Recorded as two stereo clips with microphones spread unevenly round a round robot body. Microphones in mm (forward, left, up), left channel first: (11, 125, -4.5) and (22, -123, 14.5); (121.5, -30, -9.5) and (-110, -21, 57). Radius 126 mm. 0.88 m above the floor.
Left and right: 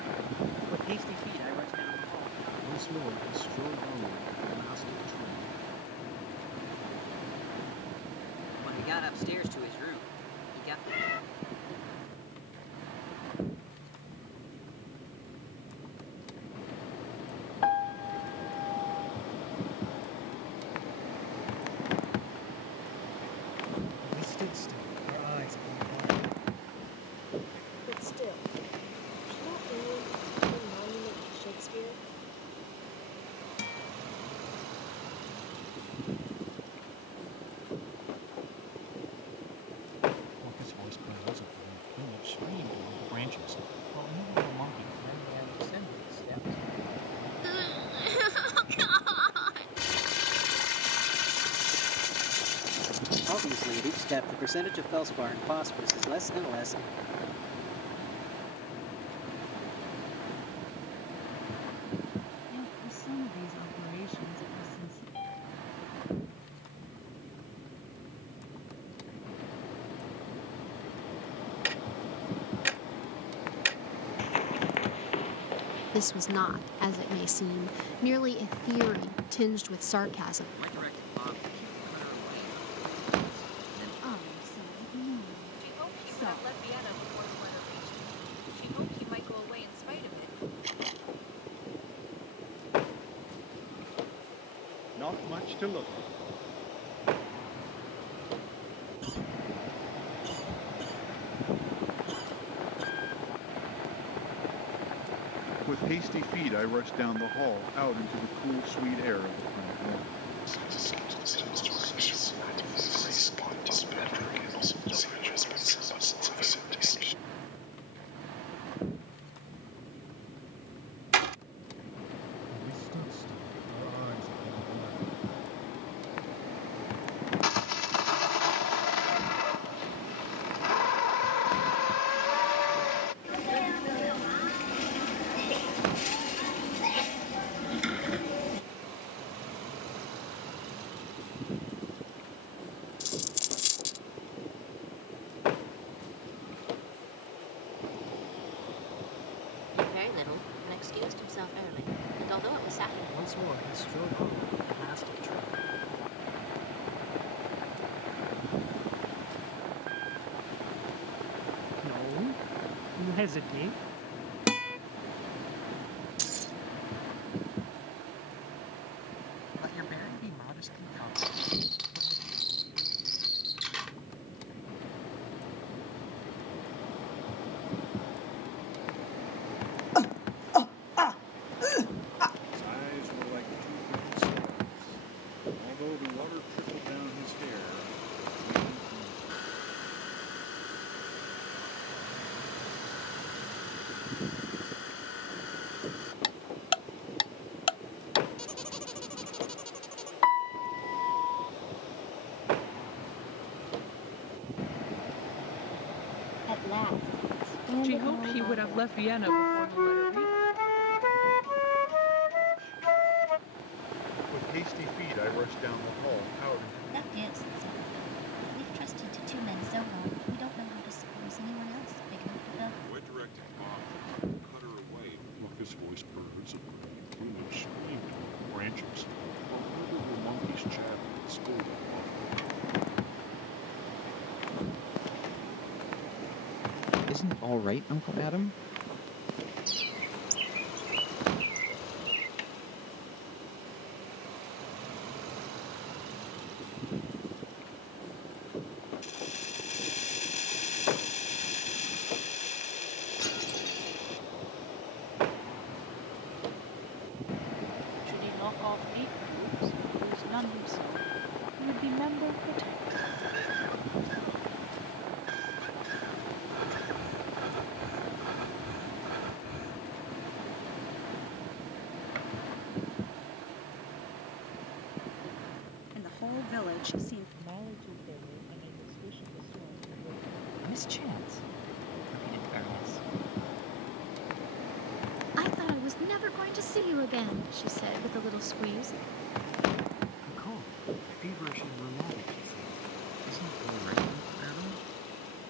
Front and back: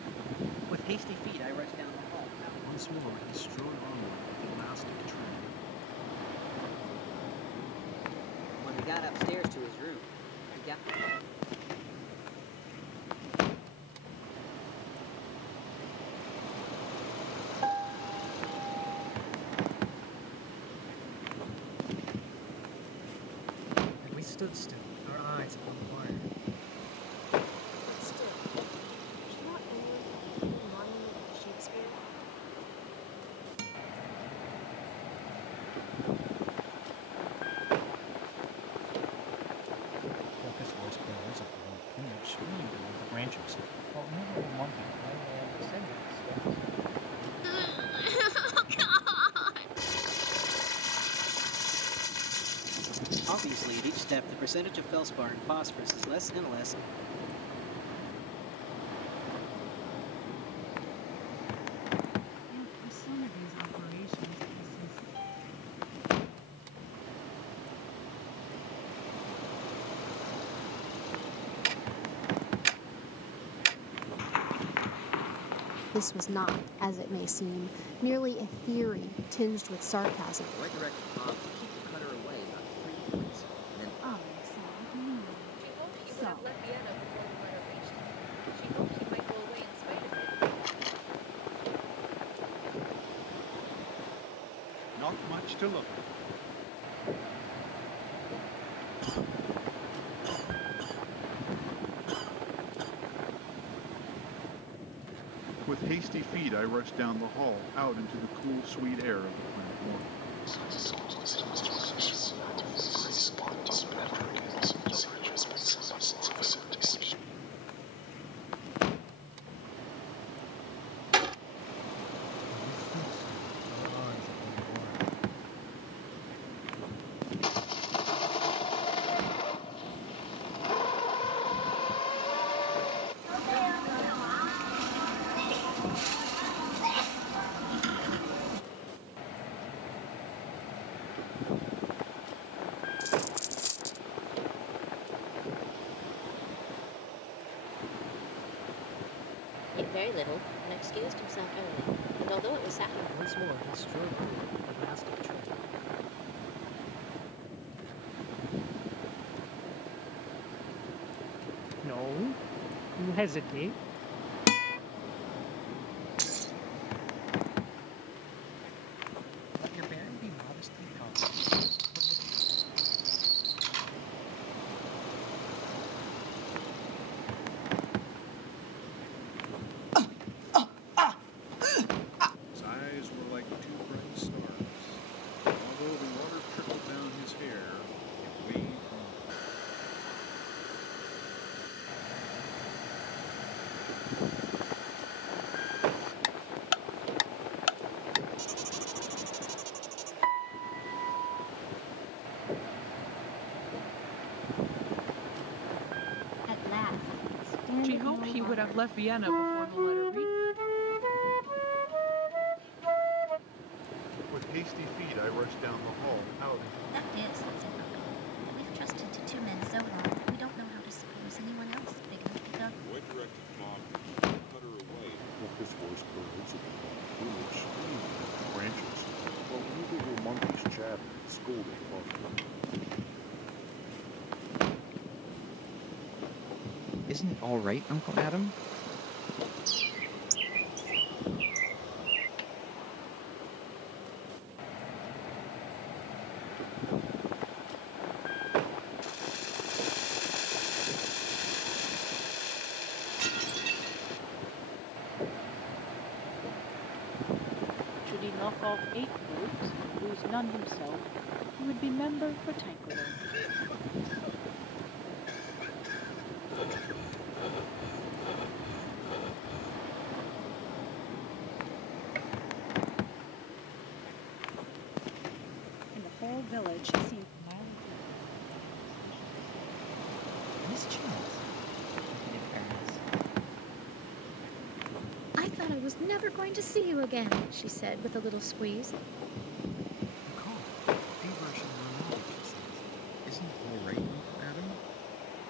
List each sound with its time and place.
0.7 s a man speaking: 170° right; by 2.5 s 125° right
2.6 s a man speaking: 15° right
8.6 s a man speaking: 70° left
10.9 s a cat meowing: 140° left
17.6 s a piano: 105° left
24.0 s a man speaking: 145° right
27.8 s a woman speaking: 30° left
33.6 s a guitar: 140° left
40.4 s a man speaking: 100° right
45.0 s a man speaking: 115° left
47.4 s crying: 40° right
49.8 s crumpling: 65° left
53.3 s a man speaking: 170° right
55.9 s a finger snap: 95° left
62.5 s a woman speaking: 25° left
65.2 s a piano: 25° left
71.7 s ticking: 170° right
74.2 s running footsteps: 30° left; by 76.1 s 25° left
75.9 s a woman speaking: 65° left
80.5 s a man speaking: 80° right
84.0 s a woman speaking: 135° left
85.6 s a woman speaking: 120° left
90.6 s a camera shutter: 20° right
95.0 s a man speaking: 175° right
99.0 s a cough: 150° right
105.7 s a man speaking: 135° left
110.5 s whispering: 45° left
121.1 s a door slam: 110° right
122.5 s a man speaking: 40° right
127.4 s sawing: 65° left
133.2 s a sneeze: 145° left
137.6 s a drawer: 175° right
143.0 s a dropped coin: 85° left
149.7 s a woman speaking: 60° right
153.1 s a man speaking: 130° left
161.8 s a woman speaking: 80° right
164.5 s a guitar: straight ahead
166.2 s keys jangling: 135° right
169.6 s a man speaking: 55° left
171.2 s cutlery clinking: 175° right
179.9 s a shout: 170° left
182.5 s a man speaking: 30° right
189.3 s a hair dryer: 50° left
196.2 s ticking: 25° left
198.4 s a squeak: straight behind
200.2 s a piano: 125° left
206.5 s a woman speaking: 25° left
207.8 s a woman speaking: 135° left
209.3 s a flute: 115° left
214.3 s a man speaking: 140° left
216.9 s a woman speaking: 150° right
222.8 s a man speaking: 60° right
225.4 s a man speaking: 100° right
232.4 s a snare drum: 155° right
237.1 s a man speaking: 60° left
239.7 s a bird: 155° right
242.4 s a snare drum: 45° left
249.0 s keys jangling: 30° left
253.2 s dishes clattering: 170° left
258.1 s a woman speaking: 80° right
262.9 s a cough: 55° right
266.5 s breathing: 70° right
272.1 s a gunshot: 125° right
275.9 s a woman speaking: 55° left
277.4 s a woman speaking: 15° right
280.6 s a man speaking: 115° left
285.4 s a woman speaking: 125° right
290.3 s a man speaking: 10° left
293.3 s a man speaking: 55° right